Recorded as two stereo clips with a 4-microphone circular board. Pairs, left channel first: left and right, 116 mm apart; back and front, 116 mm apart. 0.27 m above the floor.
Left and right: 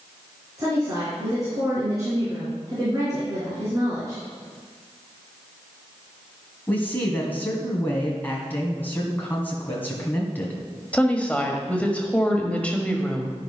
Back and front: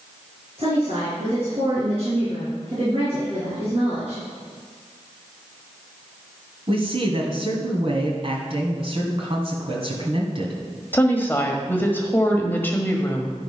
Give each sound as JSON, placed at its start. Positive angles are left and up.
{"t": 0.6, "sound": "a woman speaking", "azimuth_deg": -30, "distance_m": 4.0}
{"t": 6.7, "sound": "a man speaking", "azimuth_deg": 20, "distance_m": 1.9}
{"t": 10.9, "sound": "a woman speaking", "azimuth_deg": 145, "distance_m": 1.4}